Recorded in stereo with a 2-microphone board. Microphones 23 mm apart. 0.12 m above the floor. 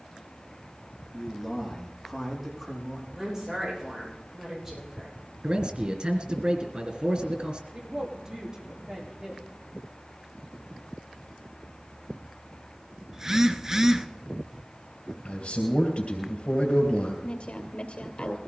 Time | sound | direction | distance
1.1 | a man speaking | 10° left (ahead or behind) | 5 m
3.1 | a woman speaking | 20° right (ahead or behind) | 9.5 m
5.4 | a man speaking | 40° right (ahead or behind) | 2 m
7.7 | a woman speaking | 30° right (ahead or behind) | 6 m
13.1 | a phone buzzing | 20° right (ahead or behind) | 0.9 m
15.2 | a man speaking | 55° left (ahead or behind) | 2.5 m
17.2 | a woman speaking | 60° left (ahead or behind) | 2 m